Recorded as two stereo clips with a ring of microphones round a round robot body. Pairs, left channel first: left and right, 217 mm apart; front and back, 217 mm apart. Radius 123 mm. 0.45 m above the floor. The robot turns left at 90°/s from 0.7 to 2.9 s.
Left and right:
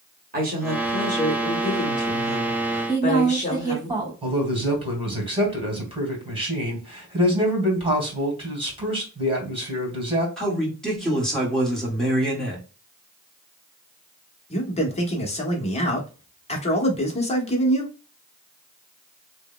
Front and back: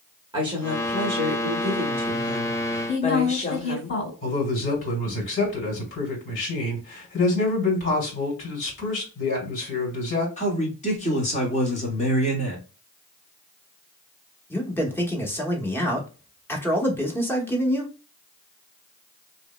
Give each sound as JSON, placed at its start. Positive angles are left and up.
{"t": 0.3, "sound": "a woman speaking", "azimuth_deg": -115, "distance_m": 1.1}
{"t": 2.9, "sound": "a woman speaking", "azimuth_deg": -20, "distance_m": 2.0}
{"t": 4.2, "sound": "a man speaking", "azimuth_deg": -25, "distance_m": 2.0}
{"t": 10.4, "sound": "a man speaking", "azimuth_deg": 5, "distance_m": 1.5}
{"t": 14.5, "sound": "a man speaking", "azimuth_deg": 70, "distance_m": 1.0}